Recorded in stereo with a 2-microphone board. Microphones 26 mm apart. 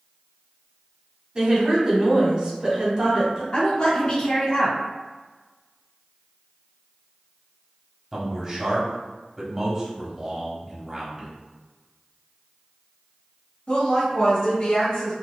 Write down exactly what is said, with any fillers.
They had heard the noise, but had thought it th- I won't let him be carried out. Some were sharp, but most were long and rounded. Who likewise did the axes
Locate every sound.
1.4 s a woman speaking: 30° right (ahead or behind), 1.9 m
3.5 s a woman speaking: 45° left (ahead or behind), 1.6 m
8.1 s a man speaking: 15° right (ahead or behind), 1.0 m
13.7 s a woman speaking: 35° left (ahead or behind), 1.3 m